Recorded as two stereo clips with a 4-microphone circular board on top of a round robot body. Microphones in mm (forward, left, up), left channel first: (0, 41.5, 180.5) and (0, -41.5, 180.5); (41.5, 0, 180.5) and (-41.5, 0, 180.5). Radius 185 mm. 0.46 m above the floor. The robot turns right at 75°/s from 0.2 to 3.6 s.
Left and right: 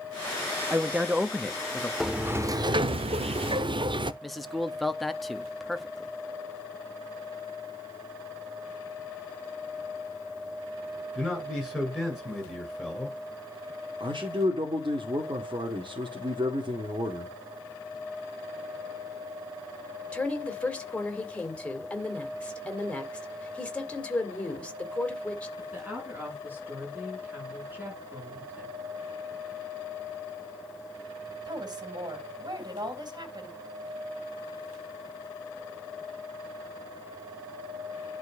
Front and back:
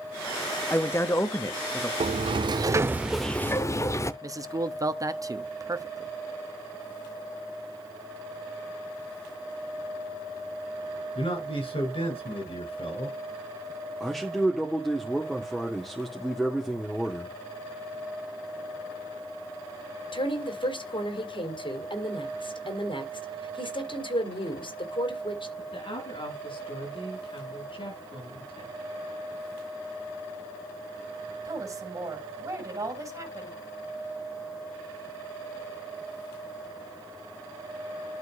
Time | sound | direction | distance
0.7 | a man speaking | 50° right | 1.2 m
2.0 | a sliding door | straight behind | 0.6 m
4.2 | a man speaking | straight behind | 1.6 m
11.2 | a man speaking | 5° right | 6.5 m
14.0 | a man speaking | 85° right | 2 m
20.1 | a woman speaking | 15° left | 3 m
25.6 | a woman speaking | 20° right | 7.5 m
31.4 | a woman speaking | 130° right | 3 m